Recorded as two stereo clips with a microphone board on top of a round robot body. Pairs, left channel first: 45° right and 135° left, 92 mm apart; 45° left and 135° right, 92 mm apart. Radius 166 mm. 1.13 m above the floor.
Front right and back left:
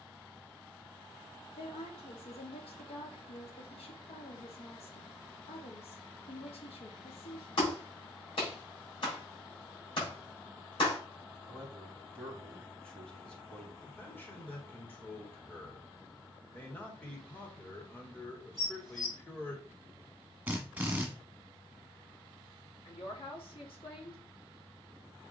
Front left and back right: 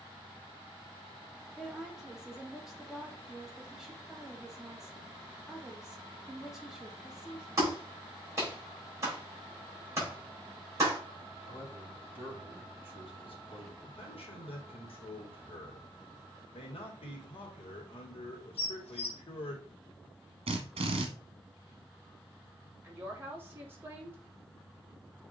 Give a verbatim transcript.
There are cases in which the God feels that he should follow his master, others in which he should precede him. However, Derwin shows this quote, "Fashion that controls her may not be popular under a strictly pure..." "And your house?" he exclaimed.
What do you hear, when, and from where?
1.6 s a woman speaking: 50° right, 2 m
7.6 s a clap: 75° right, 4.5 m
11.5 s a man speaking: 30° left, 3 m
13.8 s a man speaking: 25° left, 2.5 m
18.6 s dishes clattering: 45° left, 1.5 m
20.5 s a drill: 145° right, 1.0 m
22.8 s a woman speaking: 70° right, 3 m